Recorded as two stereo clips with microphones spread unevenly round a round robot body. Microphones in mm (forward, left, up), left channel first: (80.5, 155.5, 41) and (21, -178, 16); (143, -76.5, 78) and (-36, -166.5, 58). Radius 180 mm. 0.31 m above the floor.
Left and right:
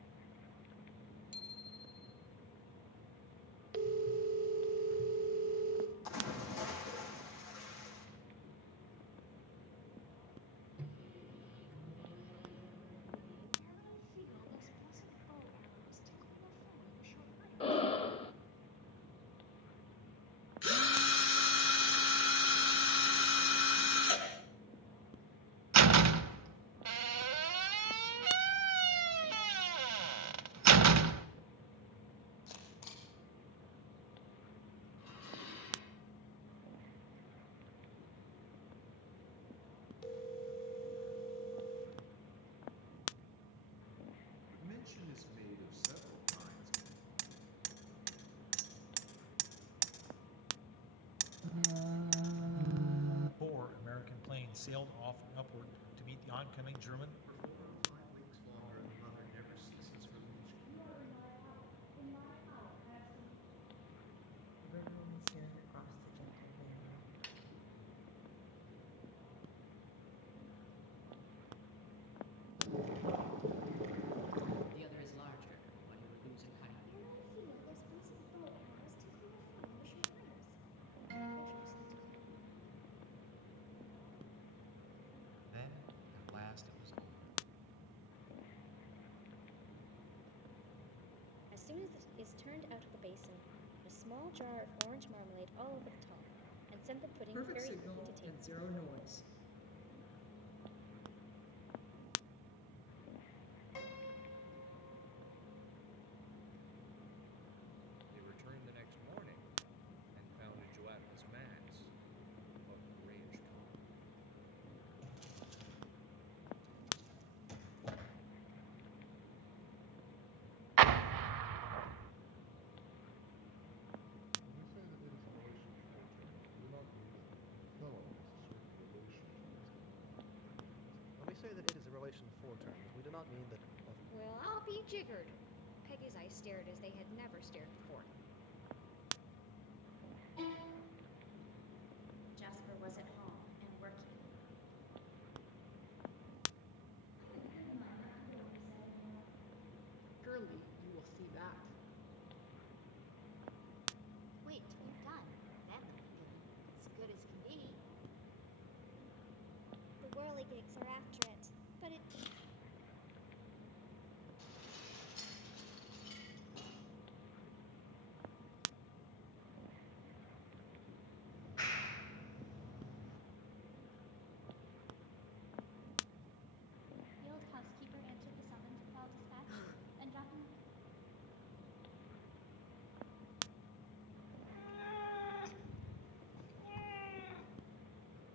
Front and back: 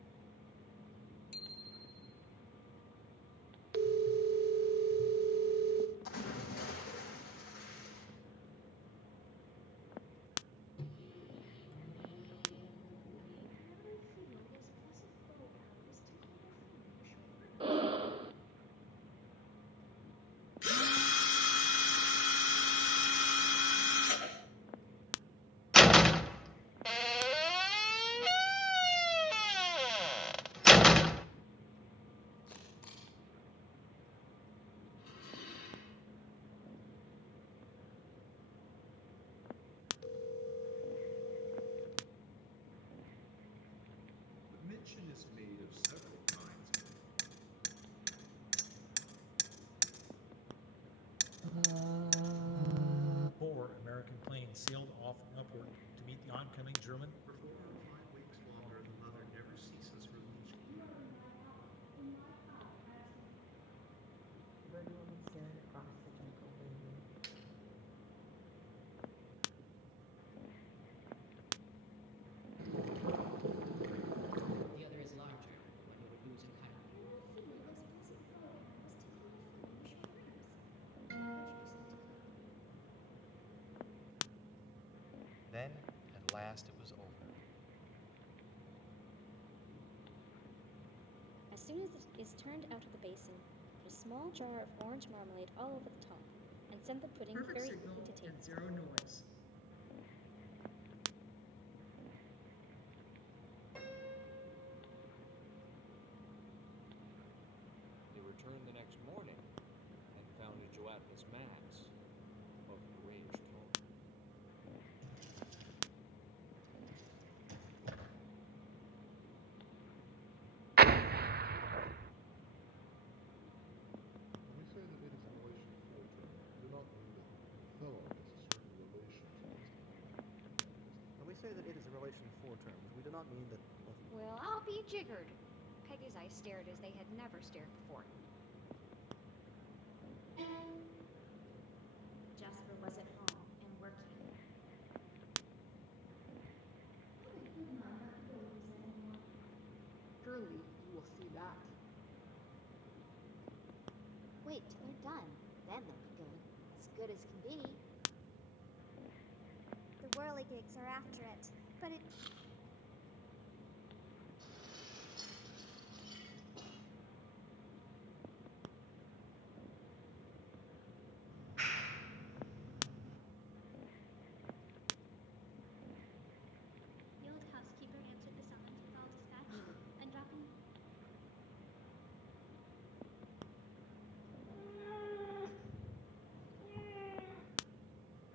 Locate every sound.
1.3 s a bicycle bell: 15° right, 3 m
3.7 s a phone ringing: 160° right, 0.8 m
6.0 s a splash: 40° left, 8.5 m
10.8 s a microwave: 25° right, 1.0 m
13.6 s a woman speaking: 75° left, 3.5 m
17.6 s breathing: 155° left, 0.9 m
20.6 s a drill: 25° left, 4.5 m
25.7 s a door slam: 65° right, 1.1 m
32.5 s a camera shutter: 90° left, 5 m
35.0 s dishes clattering: 35° left, 7.5 m
40.0 s a phone ringing: 15° left, 5 m
44.5 s a man speaking: straight behind, 4.5 m
45.8 s hammering: 115° right, 1.2 m
51.4 s singing: 160° right, 0.5 m
53.4 s a man speaking: 35° left, 1.8 m
57.3 s a man speaking: 155° right, 5.5 m
60.6 s a woman speaking: 165° left, 9 m
64.6 s a woman speaking: 130° left, 1.9 m
67.2 s a snare drum: 170° left, 1.2 m
72.6 s boiling: 175° right, 4.5 m
74.7 s a man speaking: 155° left, 5 m
76.9 s a woman speaking: 35° left, 7.5 m
81.1 s a guitar: 155° right, 7.5 m
85.5 s a man speaking: 65° right, 1.9 m
91.5 s a woman speaking: 145° right, 1.1 m
97.3 s a woman speaking: 5° left, 6 m
103.8 s a piano: 115° left, 3.5 m
108.1 s a man speaking: 130° right, 1.2 m
115.0 s a drawer: 170° left, 4 m
120.8 s an explosion: 115° right, 0.6 m
124.5 s a man speaking: 155° right, 1.6 m
131.2 s a man speaking: 175° right, 0.9 m
134.1 s a woman speaking: 130° left, 1.3 m
140.4 s a violin: 155° left, 5 m
142.4 s a woman speaking: 55° left, 5.5 m
147.2 s a woman speaking: 125° left, 7 m
150.2 s a woman speaking: 100° left, 1.6 m
154.4 s a woman speaking: 95° right, 1.1 m
160.0 s a woman speaking: 115° right, 0.9 m
162.1 s chewing: 150° left, 2 m
164.4 s dishes clattering: 130° left, 7.5 m
171.3 s a clap: 160° left, 4.5 m
177.2 s a woman speaking: 175° right, 3 m
179.5 s a gasp: 65° left, 1.6 m
184.3 s a cat meowing: 110° left, 1.5 m